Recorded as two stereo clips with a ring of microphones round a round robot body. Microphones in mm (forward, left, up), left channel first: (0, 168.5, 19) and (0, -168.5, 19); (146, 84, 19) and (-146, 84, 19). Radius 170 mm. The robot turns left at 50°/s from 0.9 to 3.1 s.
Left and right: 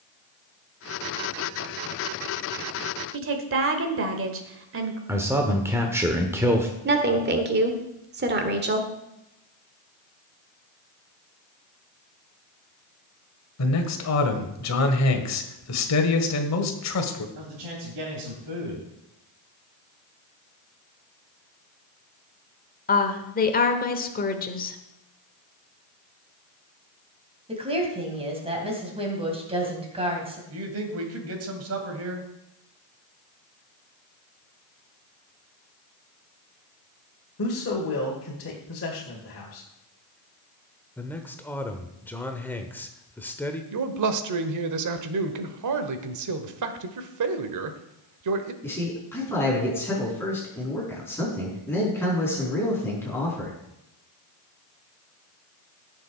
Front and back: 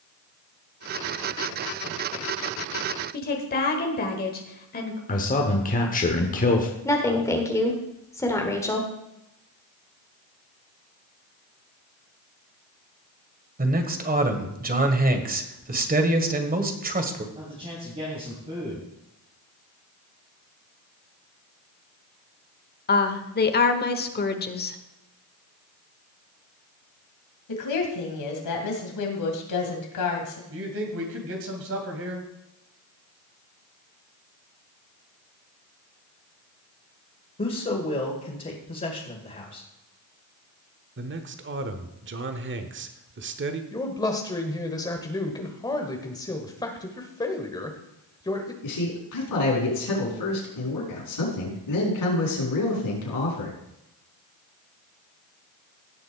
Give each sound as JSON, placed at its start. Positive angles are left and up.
{"t": 3.1, "sound": "a woman speaking", "azimuth_deg": -50, "distance_m": 1.6}
{"t": 5.1, "sound": "a man speaking", "azimuth_deg": -15, "distance_m": 1.1}
{"t": 6.8, "sound": "a woman speaking", "azimuth_deg": -70, "distance_m": 1.5}
{"t": 13.6, "sound": "a man speaking", "azimuth_deg": 125, "distance_m": 1.8}
{"t": 17.4, "sound": "a man speaking", "azimuth_deg": -105, "distance_m": 3.0}
{"t": 22.9, "sound": "a woman speaking", "azimuth_deg": 40, "distance_m": 1.2}
{"t": 27.5, "sound": "a woman speaking", "azimuth_deg": -15, "distance_m": 3.0}
{"t": 30.5, "sound": "a man speaking", "azimuth_deg": -135, "distance_m": 2.0}
{"t": 37.4, "sound": "a man speaking", "azimuth_deg": 55, "distance_m": 2.0}
{"t": 41.0, "sound": "a man speaking", "azimuth_deg": 170, "distance_m": 1.0}
{"t": 43.7, "sound": "a man speaking", "azimuth_deg": -75, "distance_m": 1.2}
{"t": 48.6, "sound": "a man speaking", "azimuth_deg": 5, "distance_m": 5.0}